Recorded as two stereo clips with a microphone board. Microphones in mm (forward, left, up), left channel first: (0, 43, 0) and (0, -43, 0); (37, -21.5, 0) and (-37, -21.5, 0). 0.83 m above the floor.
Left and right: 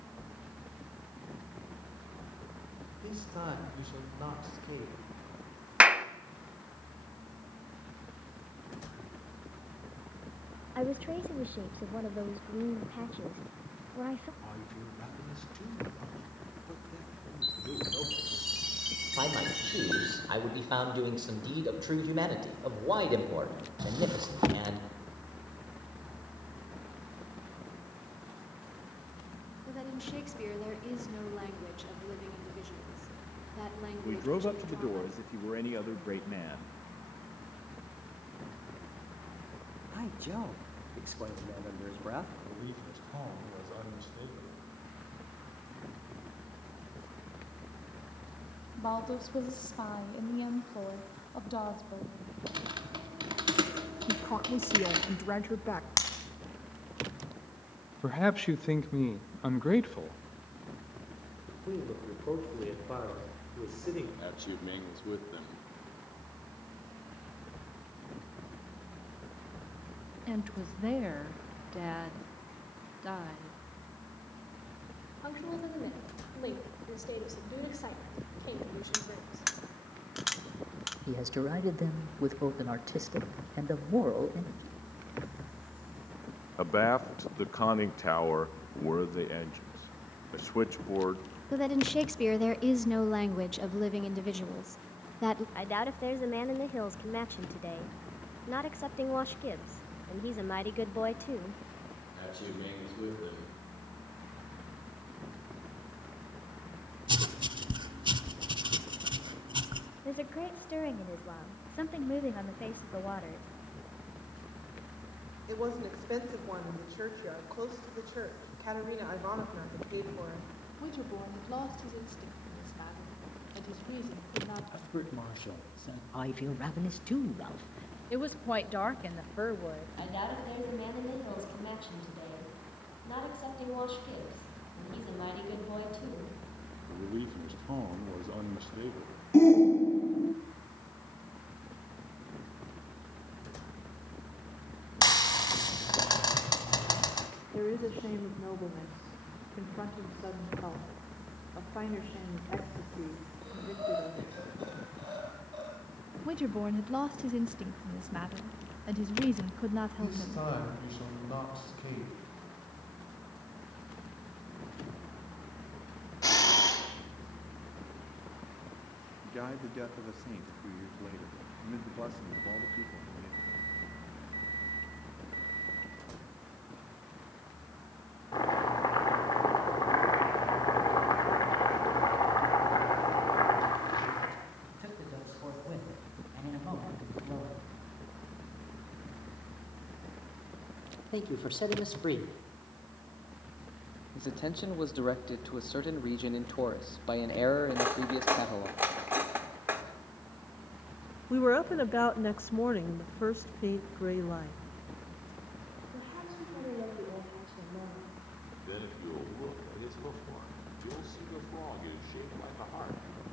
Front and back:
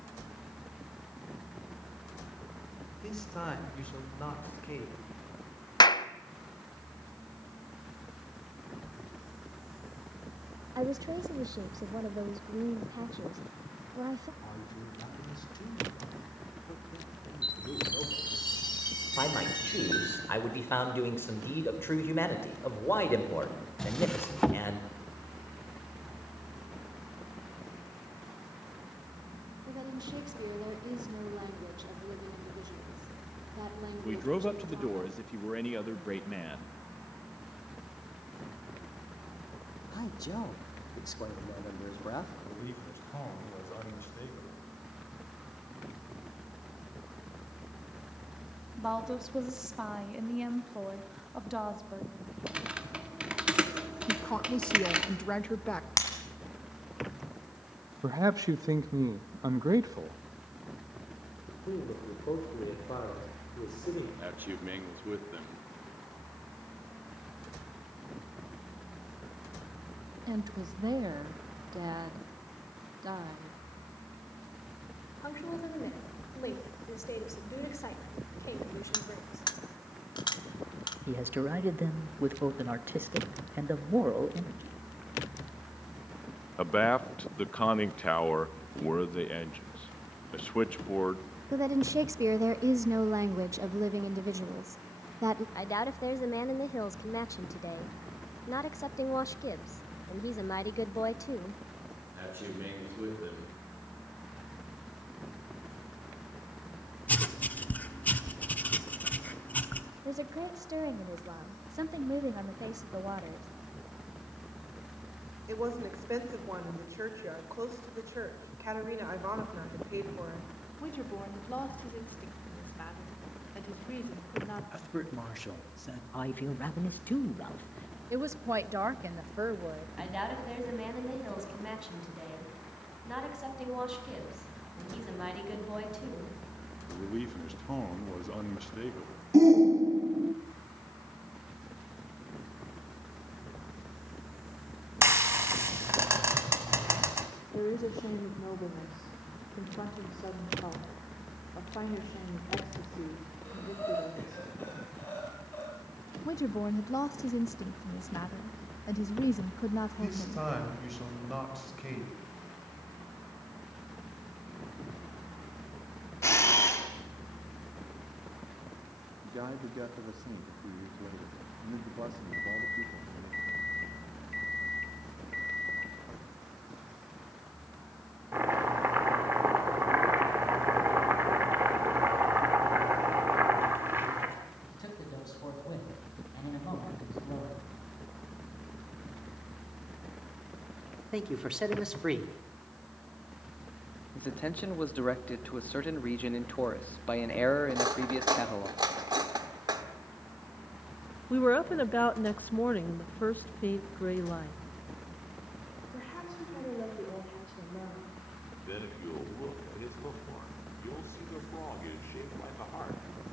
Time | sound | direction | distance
3.0 | a man speaking | 85° right | 3.5 m
5.8 | a clap | 15° right | 0.7 m
10.8 | a woman speaking | 160° right | 0.8 m
14.4 | a man speaking | 10° left | 2.5 m
17.4 | a chime | 10° right | 5 m
19.2 | a man speaking | 60° right | 3 m
23.8 | a drawer | 80° right | 0.7 m
29.7 | a woman speaking | straight behind | 2.5 m
34.0 | a man speaking | 75° left | 0.8 m
39.9 | a man speaking | 25° right | 1.3 m
42.4 | a man speaking | 55° right | 3.5 m
48.8 | a woman speaking | 95° left | 2.0 m
52.5 | typing on a keyboard | 105° right | 1.8 m
54.1 | a woman speaking | 60° left | 1.0 m
56.0 | breaking glass | 45° left | 2.5 m
58.0 | a man speaking | 175° left | 0.6 m
61.5 | a man speaking | 5° left | 2.5 m
64.2 | a man speaking | 115° left | 1.7 m
70.3 | a woman speaking | 165° right | 1.3 m
75.2 | a woman speaking | 45° left | 2.5 m
78.9 | cutlery clinking | 5° right | 1.0 m
81.1 | a man speaking | 125° right | 1.1 m
86.6 | a man speaking | 65° left | 0.6 m
91.5 | a woman speaking | 175° left | 0.7 m
95.5 | a woman speaking | 30° left | 0.6 m
102.1 | a man speaking | 120° left | 9 m
107.1 | writing | 70° right | 1.0 m
110.0 | a woman speaking | 155° left | 1.2 m
115.5 | a woman speaking | 135° right | 3 m
120.8 | a woman speaking | 65° left | 2.5 m
124.7 | a man speaking | 90° left | 1.8 m
126.1 | a man speaking | 30° left | 1.1 m
128.1 | a woman speaking | 150° left | 0.7 m
130.0 | a woman speaking | 100° left | 5 m
136.9 | a man speaking | 85° right | 1.3 m
139.3 | a shout | 145° left | 0.8 m
145.0 | frying | 125° left | 2 m
147.5 | a woman speaking | 25° left | 1.9 m
153.4 | breathing | 60° right | 8.5 m
156.2 | a woman speaking | 15° right | 0.7 m
160.0 | a man speaking | 90° left | 5 m
166.2 | a camera shutter | 45° left | 2 m
169.2 | a man speaking | straight behind | 1.7 m
172.3 | a microwave | 85° right | 1.3 m
178.3 | chopping | 120° left | 3 m
184.7 | a man speaking | 25° right | 6 m
191.1 | a man speaking | 100° left | 2.0 m
194.2 | a man speaking | 65° left | 1.0 m
197.7 | cutlery clinking | 155° right | 1.6 m
201.3 | a woman speaking | 45° left | 0.6 m
205.9 | a woman speaking | 75° right | 4 m
208.6 | a man speaking | 50° left | 3 m